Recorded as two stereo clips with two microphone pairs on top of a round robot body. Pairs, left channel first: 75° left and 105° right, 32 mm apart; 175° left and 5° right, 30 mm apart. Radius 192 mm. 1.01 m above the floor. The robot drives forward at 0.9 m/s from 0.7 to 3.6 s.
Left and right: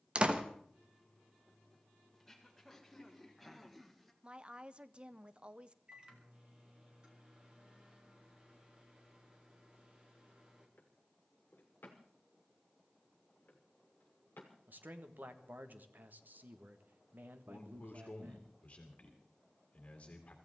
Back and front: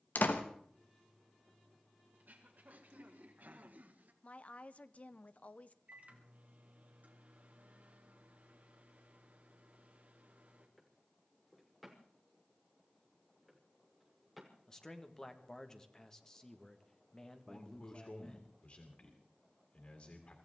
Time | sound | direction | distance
0.1 | a door slam | 160° right | 1.2 m
2.1 | throat clearing | 5° right | 3 m
4.2 | a woman speaking | 150° right | 0.9 m
5.9 | a microwave | 40° right | 2.5 m
10.8 | a drawer | 90° left | 0.7 m
14.7 | a man speaking | 115° right | 1.7 m
17.4 | a man speaking | 125° left | 2 m